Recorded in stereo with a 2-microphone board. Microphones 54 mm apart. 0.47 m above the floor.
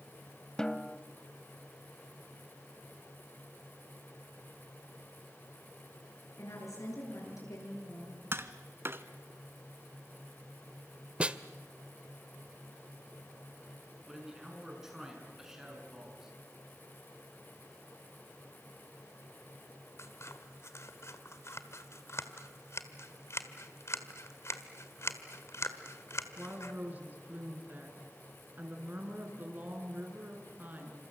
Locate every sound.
0.6 s a snare drum: 10° left (ahead or behind), 0.8 m
6.4 s a woman speaking: 75° left (ahead or behind), 9 m
8.3 s tapping: 45° right (ahead or behind), 1.0 m
11.2 s a snare drum: 20° right (ahead or behind), 0.7 m
14.1 s a man speaking: 10° right (ahead or behind), 6.5 m
20.0 s scissors: 55° left (ahead or behind), 1.5 m
26.4 s a woman speaking: 35° right (ahead or behind), 5 m